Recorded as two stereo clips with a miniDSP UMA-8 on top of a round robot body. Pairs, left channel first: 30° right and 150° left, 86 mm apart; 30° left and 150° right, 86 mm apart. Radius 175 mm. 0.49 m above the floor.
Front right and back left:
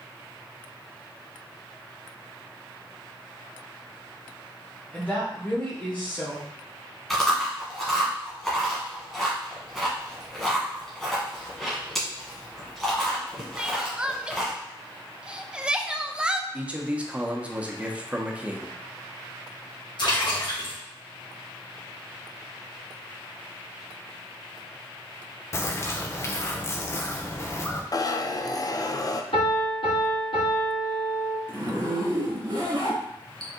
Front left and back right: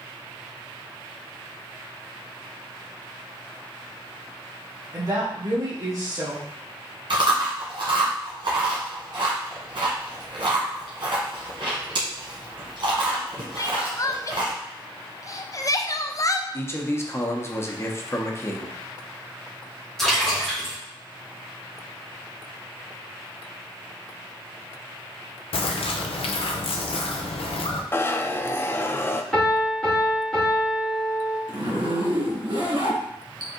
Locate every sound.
4.9 s a woman speaking: 105° right, 1.7 m
7.1 s chewing: 115° right, 1.4 m
13.6 s crying: 75° left, 0.6 m
16.5 s a man speaking: 80° left, 1.0 m
20.0 s a splash: 55° right, 2.5 m
25.5 s a bird: 30° left, 0.5 m
27.9 s a zipper: 20° right, 0.7 m
29.3 s a piano: 55° right, 3 m
31.5 s a zipper: 175° right, 2.5 m